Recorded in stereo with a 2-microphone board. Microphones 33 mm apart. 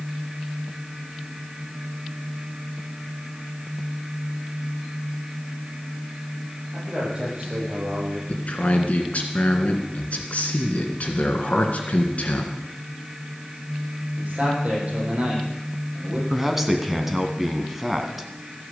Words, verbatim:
They tried the experiment but succeeded to their heart's content. He sat there till the night. Perhaps they can't help being fat.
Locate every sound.
6.7 s a man speaking: 30° right (ahead or behind), 7 m
8.3 s a man speaking: 50° left (ahead or behind), 2.5 m
14.2 s a man speaking: 45° right (ahead or behind), 7 m
16.3 s a man speaking: 5° right (ahead or behind), 1.8 m